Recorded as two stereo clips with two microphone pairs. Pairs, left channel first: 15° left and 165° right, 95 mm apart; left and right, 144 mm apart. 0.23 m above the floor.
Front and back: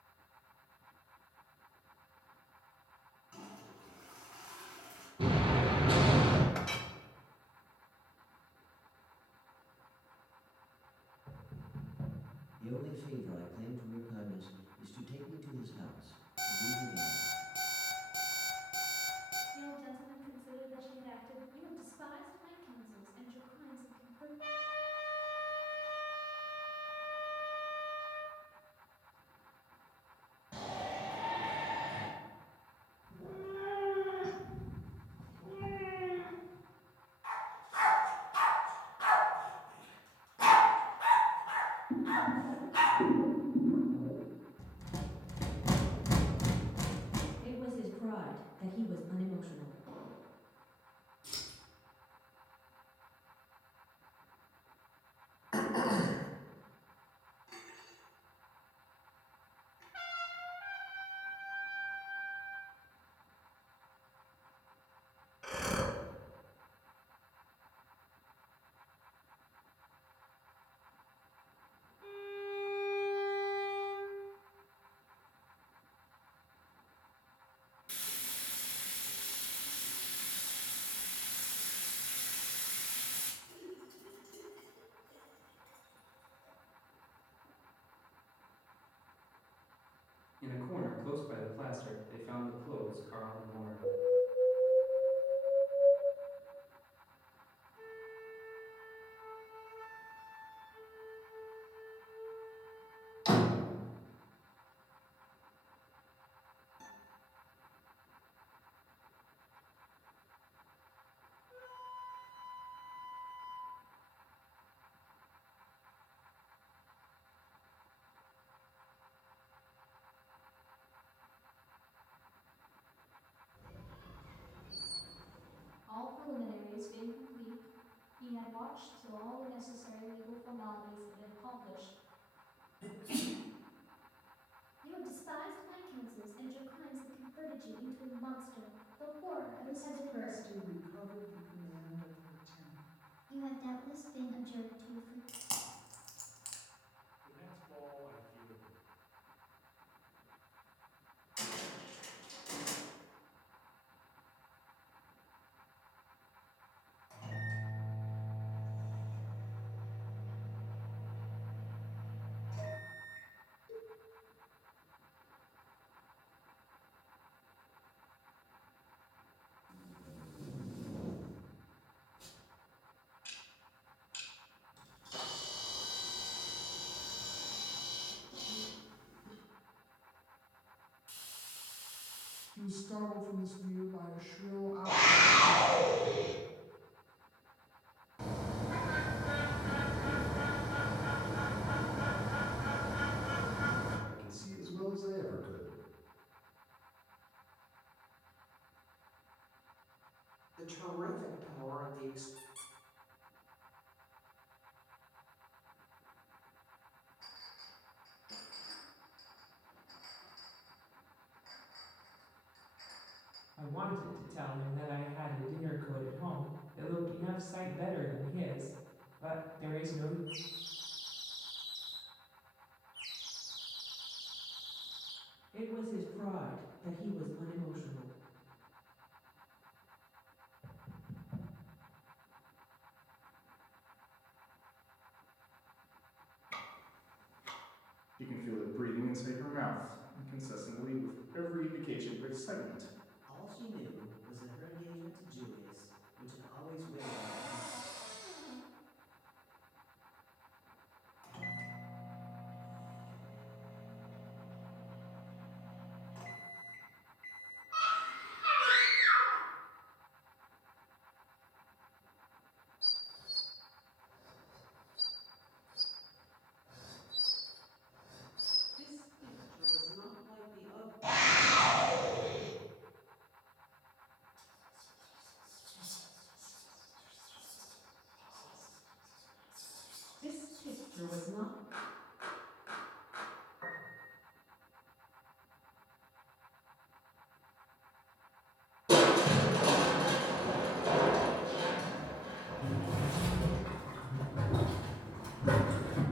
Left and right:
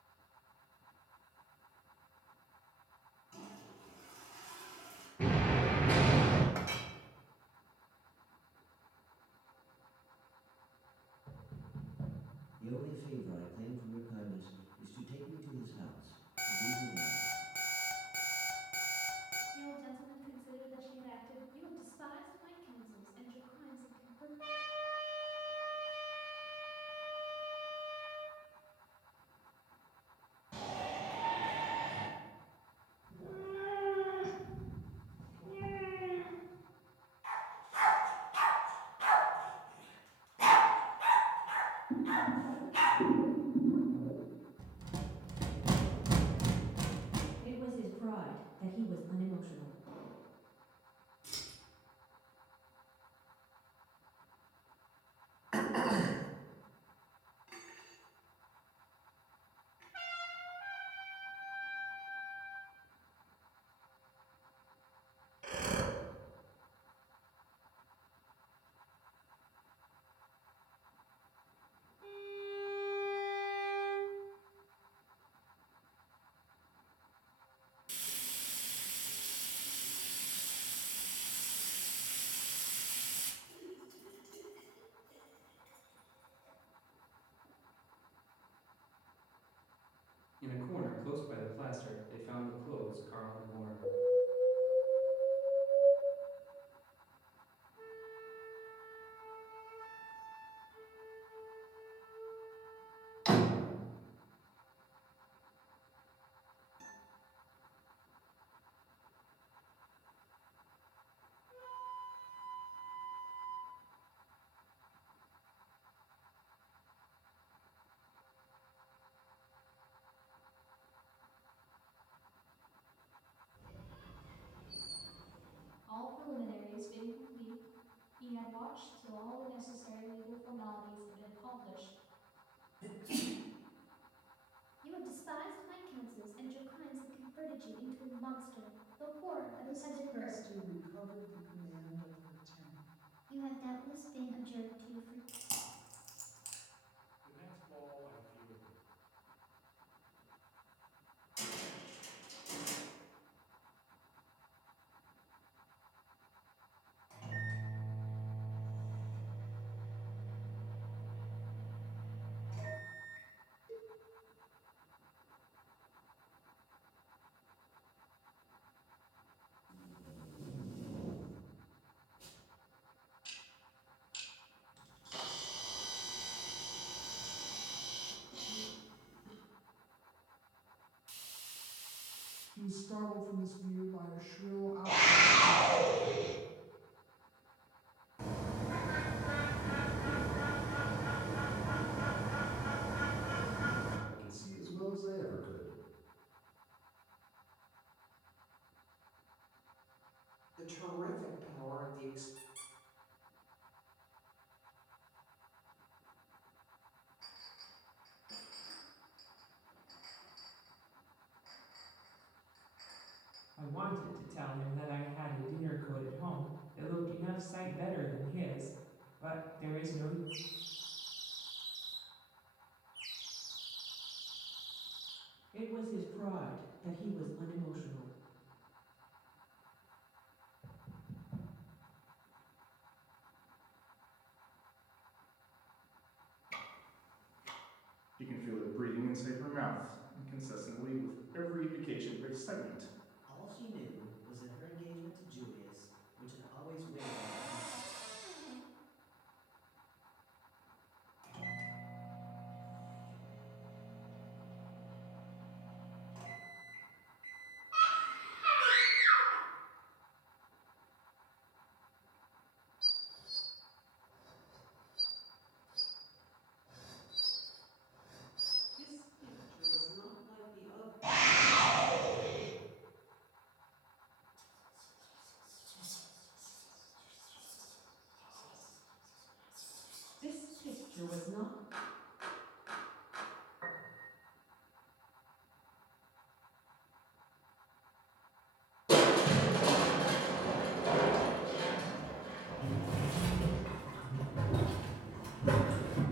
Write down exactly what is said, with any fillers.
The only favor I claim from your kindness is to take me to his house, to be with him. The old gentleman considered that she had acted, you have despised my counsels, and your crimes have been perfect. It was his pride that he was unemotional. In a corner close by the plaster, they found the clothes Carl had worn. All preliminaries being complete, he had watched till all the necessary legal formalities had been accomplished. You have despised my counsels, and your crimes have converted you into a monster, the horror of this press to recover the command of the town. You have doubtless been adjured to for... The next ball I feel. He was startled from this view by a shrill outcry. I can see as well as I ever could. The terrific power of the ex- I wanted to tell him that I had a dinner coat at home that looked enough sight better than his, but there is no... It was his pride that he was unemotional. You can feel it breathing inside her mouth, inconsistently with every indication of excitement. All she knew was that her engagement to Julius, which had always weighed on her. This picture was not...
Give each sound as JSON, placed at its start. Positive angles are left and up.
{"t": 3.3, "sound": "a toilet flushing", "azimuth_deg": 125, "distance_m": 1.9}
{"t": 5.2, "sound": "an explosion", "azimuth_deg": 170, "distance_m": 0.6}
{"t": 6.5, "sound": "a clink", "azimuth_deg": -70, "distance_m": 0.6}
{"t": 11.3, "sound": "knocking", "azimuth_deg": 70, "distance_m": 1.4}
{"t": 12.6, "sound": "a man speaking", "azimuth_deg": -95, "distance_m": 1.0}
{"t": 16.4, "sound": "an alarm clock", "azimuth_deg": 10, "distance_m": 0.7}
{"t": 19.5, "sound": "a woman speaking", "azimuth_deg": 115, "distance_m": 1.1}
{"t": 21.5, "sound": "a woman speaking", "azimuth_deg": 165, "distance_m": 1.0}
{"t": 24.4, "sound": "a trumpet", "azimuth_deg": -15, "distance_m": 1.9}
{"t": 30.5, "sound": "a shout", "azimuth_deg": 155, "distance_m": 1.5}
{"t": 33.0, "sound": "a cat meowing", "azimuth_deg": -20, "distance_m": 1.9}
{"t": 37.2, "sound": "a dog barking", "azimuth_deg": 55, "distance_m": 1.3}
{"t": 41.9, "sound": "boiling", "azimuth_deg": 95, "distance_m": 1.4}
{"t": 44.6, "sound": "a rattle", "azimuth_deg": -40, "distance_m": 0.5}
{"t": 47.4, "sound": "a woman speaking", "azimuth_deg": -70, "distance_m": 1.1}
{"t": 49.9, "sound": "an explosion", "azimuth_deg": 150, "distance_m": 1.3}
{"t": 51.2, "sound": "scissors", "azimuth_deg": 55, "distance_m": 1.7}
{"t": 55.5, "sound": "throat clearing", "azimuth_deg": -10, "distance_m": 0.5}
{"t": 57.5, "sound": "cutlery clinking", "azimuth_deg": -15, "distance_m": 1.0}
{"t": 59.9, "sound": "a trumpet", "azimuth_deg": 150, "distance_m": 1.2}
{"t": 65.4, "sound": "breathing", "azimuth_deg": -80, "distance_m": 0.5}
{"t": 72.0, "sound": "a violin", "azimuth_deg": 0, "distance_m": 1.5}
{"t": 77.9, "sound": "frying", "azimuth_deg": -65, "distance_m": 0.6}
{"t": 83.4, "sound": "a splash", "azimuth_deg": 5, "distance_m": 2.0}
{"t": 90.4, "sound": "a man speaking", "azimuth_deg": 75, "distance_m": 1.5}
{"t": 93.8, "sound": "an alarm", "azimuth_deg": 10, "distance_m": 1.8}
{"t": 97.8, "sound": "a flute", "azimuth_deg": 125, "distance_m": 0.6}
{"t": 103.2, "sound": "a door slam", "azimuth_deg": 5, "distance_m": 0.9}
{"t": 106.8, "sound": "a guitar", "azimuth_deg": -120, "distance_m": 1.1}
{"t": 111.5, "sound": "a flute", "azimuth_deg": 80, "distance_m": 1.4}
{"t": 123.5, "sound": "a squeak", "azimuth_deg": 75, "distance_m": 1.5}
{"t": 125.9, "sound": "a woman speaking", "azimuth_deg": 135, "distance_m": 1.9}
{"t": 132.8, "sound": "a sneeze", "azimuth_deg": -40, "distance_m": 1.7}
{"t": 134.8, "sound": "a woman speaking", "azimuth_deg": 5, "distance_m": 1.3}
{"t": 139.6, "sound": "a woman speaking", "azimuth_deg": -45, "distance_m": 1.2}
{"t": 143.3, "sound": "a woman speaking", "azimuth_deg": 20, "distance_m": 1.1}
{"t": 145.3, "sound": "chewing", "azimuth_deg": 95, "distance_m": 0.7}
{"t": 147.2, "sound": "a man speaking", "azimuth_deg": 90, "distance_m": 1.6}
{"t": 151.4, "sound": "a cupboard door", "azimuth_deg": 95, "distance_m": 0.9}
{"t": 157.1, "sound": "a microwave", "azimuth_deg": 50, "distance_m": 1.5}
{"t": 163.7, "sound": "a cowbell", "azimuth_deg": 20, "distance_m": 0.7}
{"t": 169.7, "sound": "tape being pulled", "azimuth_deg": 110, "distance_m": 1.2}
{"t": 173.2, "sound": "ticking", "azimuth_deg": 65, "distance_m": 0.6}
{"t": 174.8, "sound": "a camera shutter", "azimuth_deg": -10, "distance_m": 1.0}
{"t": 181.1, "sound": "frying", "azimuth_deg": -55, "distance_m": 0.8}
{"t": 182.6, "sound": "a man speaking", "azimuth_deg": -80, "distance_m": 1.0}
{"t": 184.8, "sound": "a scream", "azimuth_deg": 60, "distance_m": 1.8}
{"t": 188.2, "sound": "a bird", "azimuth_deg": 130, "distance_m": 1.0}
{"t": 194.1, "sound": "a man speaking", "azimuth_deg": 120, "distance_m": 1.8}
{"t": 200.6, "sound": "a woman speaking", "azimuth_deg": 85, "distance_m": 1.6}
{"t": 202.3, "sound": "a squeak", "azimuth_deg": -70, "distance_m": 0.8}
{"t": 207.2, "sound": "a clink", "azimuth_deg": 40, "distance_m": 1.1}
{"t": 213.6, "sound": "a woman speaking", "azimuth_deg": -140, "distance_m": 1.2}
{"t": 220.3, "sound": "a bird", "azimuth_deg": -140, "distance_m": 0.7}
{"t": 225.5, "sound": "a woman speaking", "azimuth_deg": -15, "distance_m": 1.1}
{"t": 230.6, "sound": "knocking", "azimuth_deg": 90, "distance_m": 0.8}
{"t": 236.5, "sound": "ticking", "azimuth_deg": 85, "distance_m": 0.8}
{"t": 238.2, "sound": "a man speaking", "azimuth_deg": -15, "distance_m": 1.1}
{"t": 243.3, "sound": "a man speaking", "azimuth_deg": 70, "distance_m": 2.0}
{"t": 247.0, "sound": "a cupboard door", "azimuth_deg": 0, "distance_m": 0.9}
{"t": 251.2, "sound": "a microwave", "azimuth_deg": -50, "distance_m": 1.1}
{"t": 257.7, "sound": "a scream", "azimuth_deg": -20, "distance_m": 1.8}
{"t": 262.8, "sound": "dishes clattering", "azimuth_deg": -160, "distance_m": 0.8}
{"t": 268.8, "sound": "a woman speaking", "azimuth_deg": 90, "distance_m": 2.0}
{"t": 271.0, "sound": "a scream", "azimuth_deg": -140, "distance_m": 1.4}
{"t": 274.4, "sound": "whispering", "azimuth_deg": 90, "distance_m": 1.5}
{"t": 280.2, "sound": "a woman speaking", "azimuth_deg": 165, "distance_m": 1.5}
{"t": 281.7, "sound": "a clap", "azimuth_deg": -10, "distance_m": 0.8}
{"t": 283.6, "sound": "a piano", "azimuth_deg": -30, "distance_m": 0.9}
{"t": 288.9, "sound": "crushing", "azimuth_deg": 155, "distance_m": 0.9}
{"t": 292.6, "sound": "boiling", "azimuth_deg": 45, "distance_m": 2.0}